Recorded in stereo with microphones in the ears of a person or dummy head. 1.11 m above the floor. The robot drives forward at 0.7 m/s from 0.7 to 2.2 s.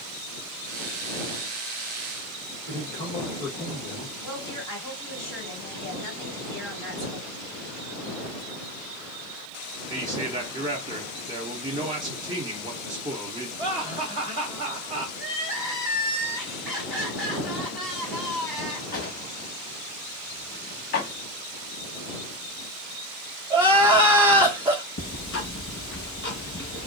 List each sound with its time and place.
2.7 s a man speaking: 10° left (ahead or behind), 1.1 m
4.2 s a woman speaking: 20° left (ahead or behind), 3 m
9.9 s a man speaking: 20° right (ahead or behind), 0.7 m
13.6 s laughter: 25° right (ahead or behind), 1.3 m
15.2 s crying: centre (ahead or behind), 1.3 m
18.9 s a drawer: 50° left (ahead or behind), 1.2 m
23.5 s crying: 20° right (ahead or behind), 1.1 m
25.0 s ticking: 60° left (ahead or behind), 1.4 m